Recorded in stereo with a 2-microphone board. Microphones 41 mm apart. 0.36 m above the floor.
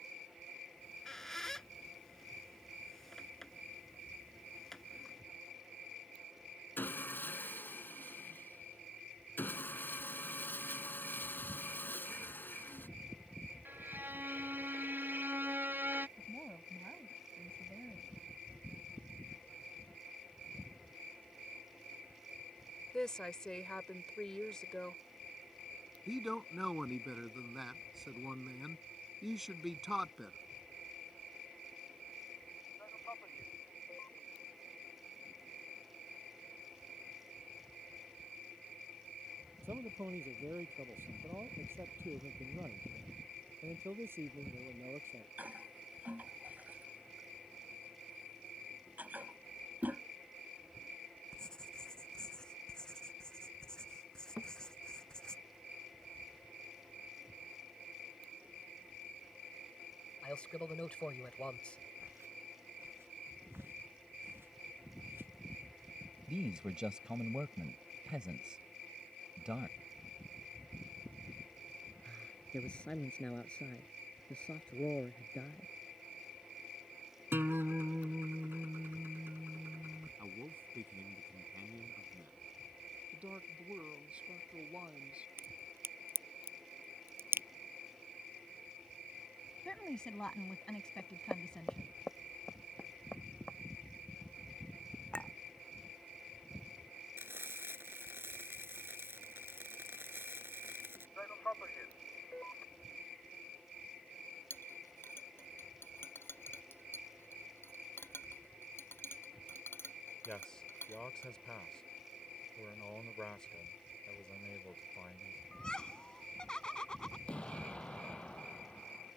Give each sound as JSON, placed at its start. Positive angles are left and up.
{"t": 0.8, "sound": "a squeak", "side_deg": 10}
{"t": 6.8, "sound": "sawing", "side_deg": 60}
{"t": 13.7, "sound": "a violin", "side_deg": -60}
{"t": 16.2, "sound": "a woman speaking", "side_deg": 25}
{"t": 22.9, "sound": "a woman speaking", "side_deg": 20}
{"t": 26.1, "sound": "a man speaking", "side_deg": -5}
{"t": 32.8, "sound": "a man speaking", "side_deg": 75}
{"t": 39.6, "sound": "a man speaking", "side_deg": -85}
{"t": 45.4, "sound": "a toilet flushing", "side_deg": -50}
{"t": 51.3, "sound": "writing", "side_deg": 20}
{"t": 54.4, "sound": "a thud", "side_deg": -40}
{"t": 60.2, "sound": "a man speaking", "side_deg": 30}
{"t": 62.0, "sound": "footsteps", "side_deg": -80}
{"t": 66.3, "sound": "a man speaking", "side_deg": -25}
{"t": 72.0, "sound": "a man speaking", "side_deg": 25}
{"t": 77.3, "sound": "a guitar", "side_deg": -75}
{"t": 80.2, "sound": "a man speaking", "side_deg": -70}
{"t": 83.1, "sound": "a woman speaking", "side_deg": -30}
{"t": 85.4, "sound": "a crack", "side_deg": -80}
{"t": 89.7, "sound": "a woman speaking", "side_deg": 20}
{"t": 91.0, "sound": "knocking", "side_deg": 30}
{"t": 95.1, "sound": "a clink", "side_deg": 30}
{"t": 97.2, "sound": "frying", "side_deg": -80}
{"t": 101.2, "sound": "a man speaking", "side_deg": 40}
{"t": 104.5, "sound": "a clink", "side_deg": 75}
{"t": 110.2, "sound": "a man speaking", "side_deg": 20}
{"t": 115.5, "sound": "laughter", "side_deg": 20}
{"t": 117.3, "sound": "an explosion", "side_deg": 30}